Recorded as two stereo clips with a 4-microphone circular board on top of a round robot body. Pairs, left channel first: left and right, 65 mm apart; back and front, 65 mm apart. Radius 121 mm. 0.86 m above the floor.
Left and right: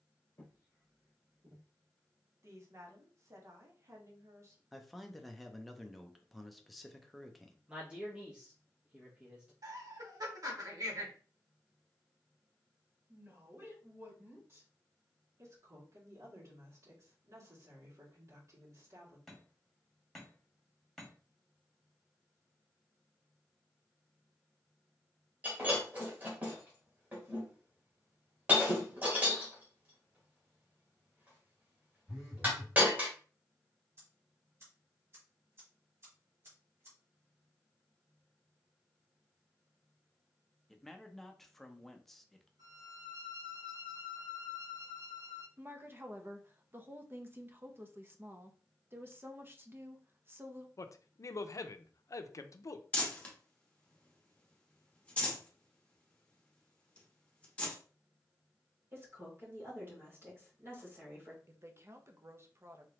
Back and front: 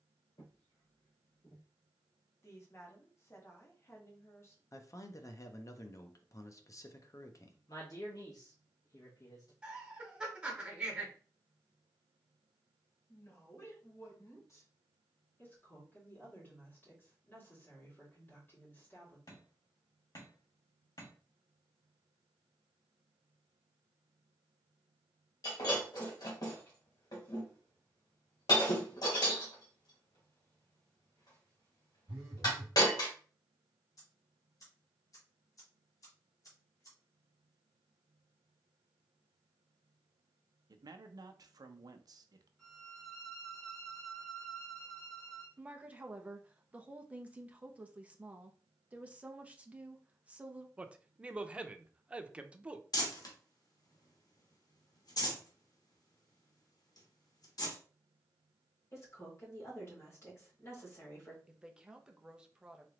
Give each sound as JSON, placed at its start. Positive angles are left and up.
{"t": 0.4, "sound": "footsteps", "azimuth_deg": 150, "distance_m": 1.3}
{"t": 2.4, "sound": "a woman speaking", "azimuth_deg": -135, "distance_m": 1.3}
{"t": 4.7, "sound": "a man speaking", "azimuth_deg": 180, "distance_m": 0.7}
{"t": 7.7, "sound": "a man speaking", "azimuth_deg": -160, "distance_m": 1.4}
{"t": 9.6, "sound": "laughter", "azimuth_deg": -75, "distance_m": 1.9}
{"t": 13.1, "sound": "a woman speaking", "azimuth_deg": -140, "distance_m": 2.5}
{"t": 15.4, "sound": "a woman speaking", "azimuth_deg": -125, "distance_m": 2.5}
{"t": 19.3, "sound": "hammering", "azimuth_deg": 175, "distance_m": 1.8}
{"t": 25.4, "sound": "breaking glass", "azimuth_deg": -155, "distance_m": 2.0}
{"t": 32.1, "sound": "a phone buzzing", "azimuth_deg": -10, "distance_m": 0.9}
{"t": 34.0, "sound": "ticking", "azimuth_deg": -145, "distance_m": 1.6}
{"t": 40.7, "sound": "a man speaking", "azimuth_deg": 5, "distance_m": 0.7}
{"t": 42.6, "sound": "a violin", "azimuth_deg": -95, "distance_m": 1.9}
{"t": 45.6, "sound": "a woman speaking", "azimuth_deg": -55, "distance_m": 0.8}
{"t": 50.8, "sound": "a man speaking", "azimuth_deg": 70, "distance_m": 0.6}
{"t": 52.9, "sound": "crumpling", "azimuth_deg": 160, "distance_m": 1.2}
{"t": 58.9, "sound": "a woman speaking", "azimuth_deg": -140, "distance_m": 2.5}
{"t": 61.5, "sound": "a woman speaking", "azimuth_deg": -70, "distance_m": 0.9}